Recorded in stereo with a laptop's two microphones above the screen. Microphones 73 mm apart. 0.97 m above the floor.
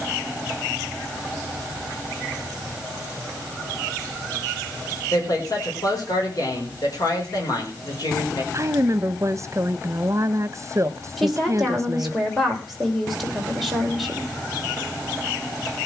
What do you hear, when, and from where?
5.1 s a woman speaking: 55° left (ahead or behind), 4.5 m
8.5 s a woman speaking: 40° right (ahead or behind), 0.6 m
11.2 s a woman speaking: centre (ahead or behind), 3 m